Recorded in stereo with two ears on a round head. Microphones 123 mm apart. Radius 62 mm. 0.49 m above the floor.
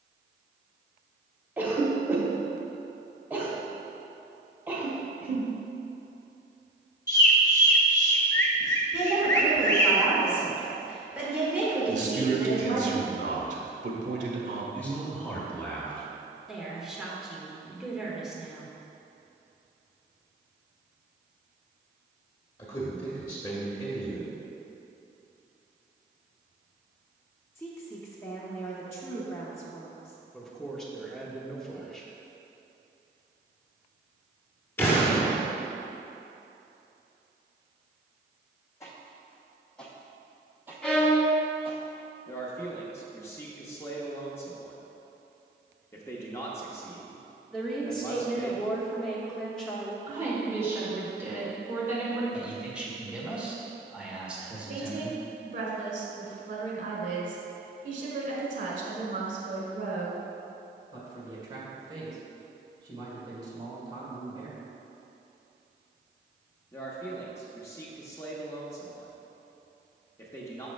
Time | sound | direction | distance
1.6 | a cough | 15° right (ahead or behind) | 1.0 m
7.1 | a bird | 25° left (ahead or behind) | 0.8 m
8.9 | a woman speaking | 10° right (ahead or behind) | 1.9 m
11.9 | a man speaking | 55° right (ahead or behind) | 1.2 m
14.7 | a man speaking | 10° left (ahead or behind) | 1.2 m
16.5 | a woman speaking | 5° right (ahead or behind) | 1.3 m
22.6 | a man speaking | 25° left (ahead or behind) | 1.0 m
27.6 | a woman speaking | 20° left (ahead or behind) | 0.8 m
30.3 | a man speaking | 5° left (ahead or behind) | 0.8 m
34.8 | an explosion | 15° left (ahead or behind) | 1.7 m
38.8 | footsteps | 20° left (ahead or behind) | 1.6 m
40.8 | a violin | 5° left (ahead or behind) | 1.6 m
42.3 | a man speaking | 20° left (ahead or behind) | 0.7 m
47.5 | a woman speaking | 5° left (ahead or behind) | 0.7 m
50.1 | a woman speaking | 20° right (ahead or behind) | 1.8 m
52.3 | a man speaking | 10° right (ahead or behind) | 1.4 m
54.7 | a woman speaking | 60° right (ahead or behind) | 1.6 m
60.9 | a man speaking | 30° right (ahead or behind) | 1.6 m
66.7 | a man speaking | 20° left (ahead or behind) | 0.7 m